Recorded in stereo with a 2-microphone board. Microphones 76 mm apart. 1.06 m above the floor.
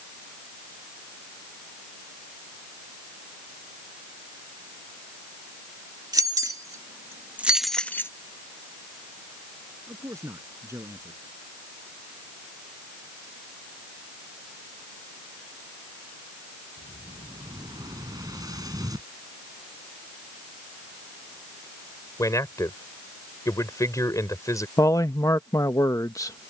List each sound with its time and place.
6.1 s keys jangling: 60° right (ahead or behind); by 8.1 s 35° left (ahead or behind)
9.9 s a man speaking: 40° right (ahead or behind)
16.8 s an explosion: 55° right (ahead or behind)
22.2 s a man speaking: 45° left (ahead or behind)
24.8 s a man speaking: 50° left (ahead or behind)